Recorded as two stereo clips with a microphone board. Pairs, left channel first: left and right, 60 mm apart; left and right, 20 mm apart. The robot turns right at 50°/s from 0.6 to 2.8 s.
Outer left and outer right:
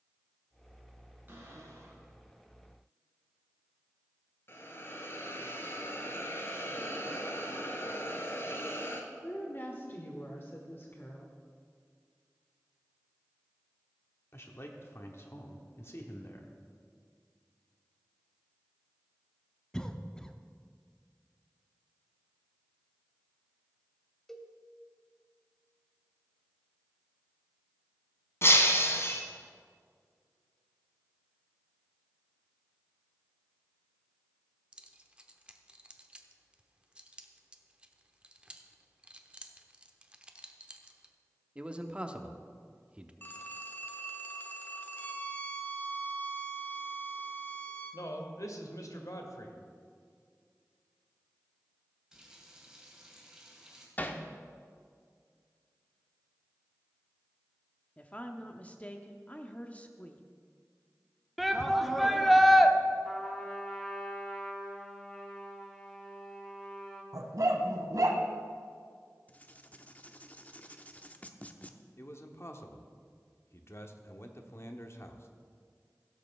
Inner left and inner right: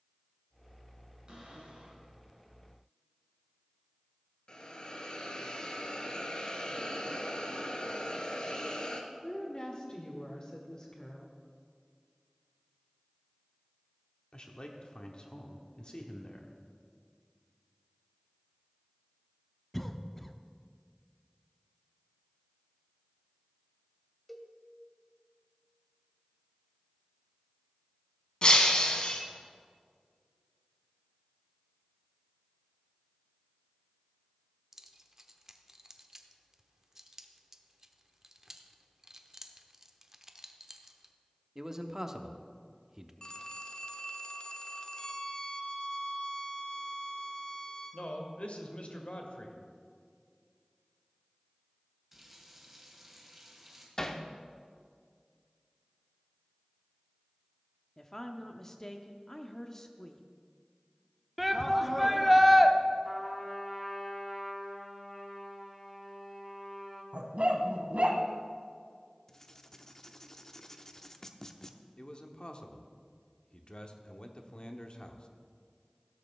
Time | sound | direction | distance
1.3 | a cupboard door | 145° right | 3 m
4.5 | a hiss | 40° left (ahead or behind) | 1.3 m
9.1 | a woman speaking | 40° left (ahead or behind) | 1.2 m
14.3 | a man speaking | 45° left (ahead or behind) | 1.1 m
19.7 | a cough | 10° left (ahead or behind) | 0.6 m
24.3 | a cowbell | 5° left (ahead or behind) | 1.0 m
28.4 | breaking glass | 45° left (ahead or behind) | 1.4 m
34.7 | keys jangling | 20° right (ahead or behind) | 0.8 m
41.5 | a man speaking | 20° right (ahead or behind) | 0.7 m
43.2 | a phone ringing | 35° left (ahead or behind) | 1.0 m
45.0 | a violin | 25° left (ahead or behind) | 1.4 m
47.9 | a man speaking | 65° left (ahead or behind) | 1.6 m
52.1 | a running tap | 10° right (ahead or behind) | 2 m
54.0 | hammering | 30° left (ahead or behind) | 0.8 m
58.0 | a woman speaking | 25° left (ahead or behind) | 0.7 m
61.4 | a shout | centre (ahead or behind) | 0.8 m
63.0 | a trumpet | 10° left (ahead or behind) | 1.3 m
67.1 | a dog barking | 70° right (ahead or behind) | 1.1 m
69.3 | writing | 25° left (ahead or behind) | 0.7 m
72.0 | a man speaking | 45° left (ahead or behind) | 0.9 m